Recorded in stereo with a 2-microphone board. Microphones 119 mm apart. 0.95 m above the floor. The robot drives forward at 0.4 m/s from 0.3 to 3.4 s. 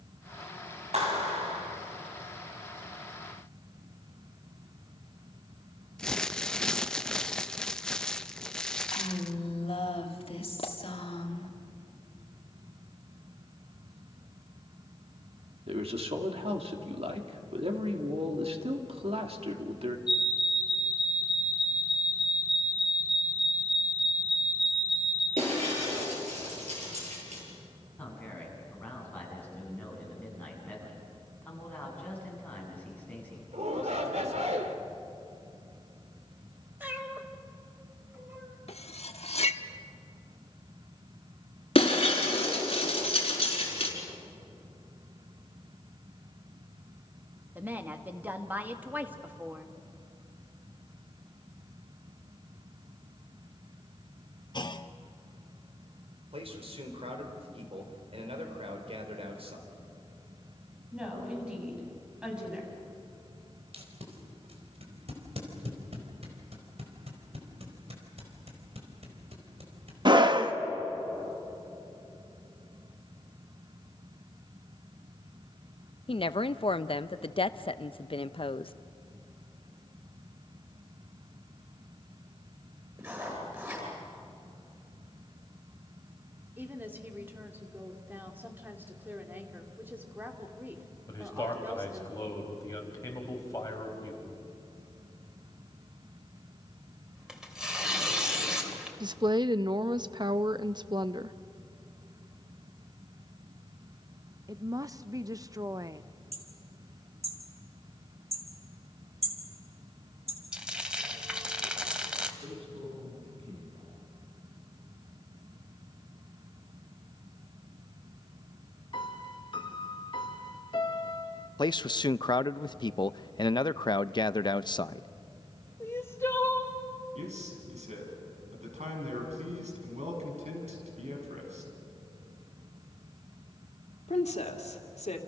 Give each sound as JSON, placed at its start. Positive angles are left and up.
{"t": 0.9, "sound": "a clap", "side_deg": -70, "distance_m": 7.0}
{"t": 6.0, "sound": "crumpling", "side_deg": 5, "distance_m": 0.7}
{"t": 8.9, "sound": "a woman speaking", "side_deg": 60, "distance_m": 2.5}
{"t": 10.6, "sound": "a pop", "side_deg": 55, "distance_m": 1.2}
{"t": 15.7, "sound": "a man speaking", "side_deg": -60, "distance_m": 2.5}
{"t": 20.1, "sound": "a fire alarm", "side_deg": -65, "distance_m": 7.0}
{"t": 25.4, "sound": "breaking glass", "side_deg": -75, "distance_m": 9.0}
{"t": 28.0, "sound": "a man speaking", "side_deg": 15, "distance_m": 8.0}
{"t": 33.5, "sound": "a shout", "side_deg": -80, "distance_m": 3.0}
{"t": 36.8, "sound": "a cat meowing", "side_deg": -15, "distance_m": 2.5}
{"t": 38.7, "sound": "cutlery clinking", "side_deg": 65, "distance_m": 1.0}
{"t": 41.8, "sound": "breaking glass", "side_deg": 55, "distance_m": 4.5}
{"t": 47.5, "sound": "a woman speaking", "side_deg": -15, "distance_m": 1.8}
{"t": 54.5, "sound": "a clunk", "side_deg": 40, "distance_m": 1.1}
{"t": 56.3, "sound": "a man speaking", "side_deg": -60, "distance_m": 4.0}
{"t": 60.9, "sound": "a woman speaking", "side_deg": -10, "distance_m": 8.5}
{"t": 63.7, "sound": "tape being pulled", "side_deg": -65, "distance_m": 4.5}
{"t": 70.0, "sound": "a scream", "side_deg": -45, "distance_m": 1.5}
{"t": 76.1, "sound": "a woman speaking", "side_deg": 55, "distance_m": 0.6}
{"t": 83.0, "sound": "writing", "side_deg": -20, "distance_m": 9.5}
{"t": 86.6, "sound": "a woman speaking", "side_deg": -20, "distance_m": 2.5}
{"t": 91.1, "sound": "a man speaking", "side_deg": 30, "distance_m": 5.0}
{"t": 97.2, "sound": "tearing paper", "side_deg": -5, "distance_m": 3.0}
{"t": 99.0, "sound": "a woman speaking", "side_deg": -40, "distance_m": 0.7}
{"t": 104.5, "sound": "a woman speaking", "side_deg": -30, "distance_m": 0.7}
{"t": 106.3, "sound": "hammering", "side_deg": -70, "distance_m": 2.5}
{"t": 110.5, "sound": "frying", "side_deg": -10, "distance_m": 1.8}
{"t": 112.4, "sound": "a man speaking", "side_deg": -55, "distance_m": 7.5}
{"t": 118.9, "sound": "a piano", "side_deg": 45, "distance_m": 1.2}
{"t": 121.6, "sound": "a man speaking", "side_deg": 40, "distance_m": 0.5}
{"t": 125.8, "sound": "crying", "side_deg": 20, "distance_m": 1.8}
{"t": 127.2, "sound": "a man speaking", "side_deg": -90, "distance_m": 6.5}
{"t": 134.1, "sound": "a woman speaking", "side_deg": 80, "distance_m": 2.5}